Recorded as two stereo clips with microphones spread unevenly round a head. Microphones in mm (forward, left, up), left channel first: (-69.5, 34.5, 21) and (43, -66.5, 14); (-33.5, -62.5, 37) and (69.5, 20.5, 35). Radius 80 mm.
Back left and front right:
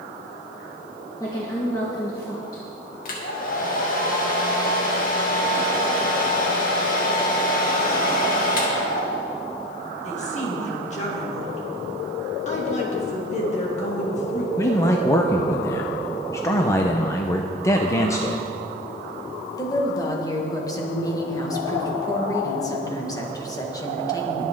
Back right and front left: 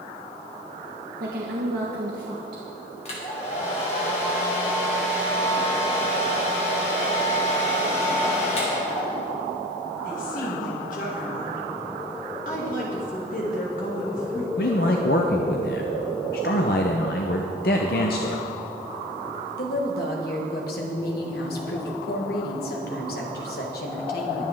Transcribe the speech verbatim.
like an unwelcome thought. A seeming juggernaut. I'd like to forbid their going through. We didn't like working with them. Starlight and I were dead against it. The little dog-eared books in the meeting house proved a poor reading sometimes after such entertainment.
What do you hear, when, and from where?
1.2 s a woman speaking: 70° left, 1.5 m
3.0 s a hair dryer: 170° left, 2 m
10.0 s a woman speaking: 175° right, 2.5 m
14.6 s a man speaking: 155° right, 0.7 m
19.6 s a woman speaking: 155° right, 1.9 m